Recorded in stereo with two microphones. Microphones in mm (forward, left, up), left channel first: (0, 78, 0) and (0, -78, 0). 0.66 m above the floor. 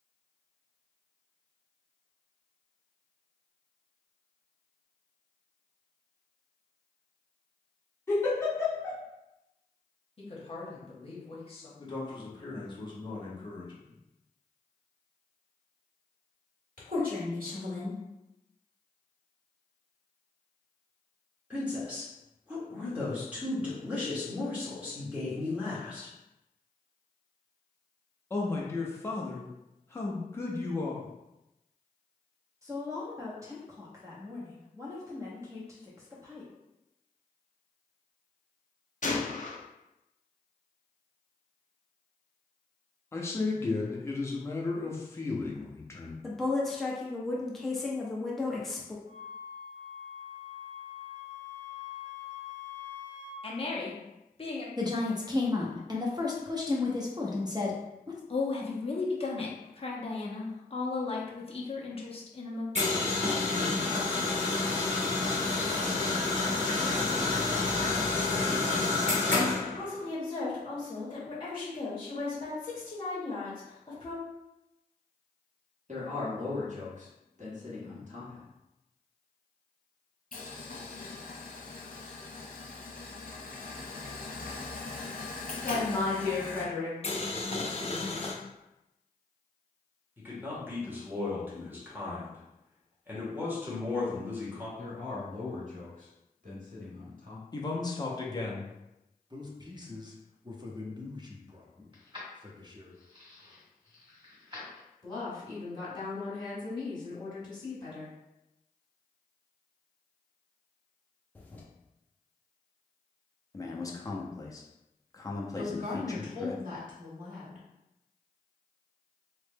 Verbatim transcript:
I say again, it is a matter of feeling, Return. The bullet striking the wooden casing of the window exploded. The giant came up, and the first pushed him with his foot and said, "What? Oh, have you really begun it?" cried Diana, all alight with eager interest in a moment. Possibly observed also that wherever she goes, she wears about sixty-nine yards of pro. There are lower jokes than sitting on Tonka. And my dear Frederick. He could not be disloyal to his kind, and it was to more than Lizzie Con- There are lower jokes than sitting on Tonka. Yvonne stopped again. Those pieces were for the news you brought me, said the sheriff. Bluff even got down on hands and knees in order to see better. The man was commonplace. Commonplace in feature. The gardener told that to the lad.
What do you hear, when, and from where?
8.1 s a giggle: 20° left (ahead or behind), 1.9 m
10.2 s a woman speaking: 40° left (ahead or behind), 1.1 m
11.8 s a man speaking: 30° left (ahead or behind), 1.0 m
16.8 s a woman speaking: 70° right (ahead or behind), 1.6 m
21.5 s a woman speaking: 10° right (ahead or behind), 0.9 m
28.3 s a man speaking: 15° left (ahead or behind), 0.5 m
32.6 s a woman speaking: 20° right (ahead or behind), 0.7 m
39.0 s a gunshot: 55° left (ahead or behind), 0.6 m
43.1 s a man speaking: 15° left (ahead or behind), 0.6 m
46.2 s a woman speaking: centre (ahead or behind), 0.6 m
49.1 s a flute: 35° right (ahead or behind), 1.3 m
53.4 s a woman speaking: 35° left (ahead or behind), 0.7 m
54.8 s a woman speaking: 25° right (ahead or behind), 0.6 m
58.3 s a woman speaking: 40° left (ahead or behind), 0.7 m
62.8 s boiling: 45° right (ahead or behind), 1.5 m
69.7 s a woman speaking: 25° left (ahead or behind), 1.0 m
75.9 s a man speaking: 50° right (ahead or behind), 1.4 m
80.3 s boiling: 70° left (ahead or behind), 1.1 m
85.6 s a woman speaking: 20° left (ahead or behind), 1.0 m
87.0 s boiling: 40° left (ahead or behind), 0.5 m
90.2 s a man speaking: 15° right (ahead or behind), 1.1 m
94.8 s a man speaking: 60° right (ahead or behind), 1.5 m
97.5 s a man speaking: 25° left (ahead or behind), 0.6 m
99.3 s a man speaking: 30° right (ahead or behind), 0.7 m
101.9 s keys jangling: 35° right (ahead or behind), 1.6 m
105.0 s a woman speaking: 25° left (ahead or behind), 1.7 m
111.3 s a toilet flushing: 10° left (ahead or behind), 0.5 m
113.5 s a man speaking: 20° left (ahead or behind), 0.5 m
115.5 s a woman speaking: 60° right (ahead or behind), 1.4 m